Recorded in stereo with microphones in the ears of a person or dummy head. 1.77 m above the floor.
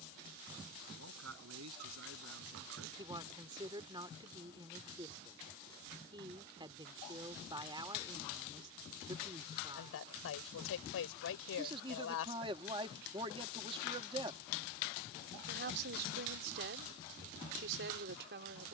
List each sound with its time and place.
1.0 s a man speaking: 65° right (ahead or behind)
3.0 s a woman speaking: 20° right (ahead or behind)
9.8 s a woman speaking: 85° left
11.6 s a man speaking: 25° right (ahead or behind)
15.5 s a woman speaking: 60° right (ahead or behind)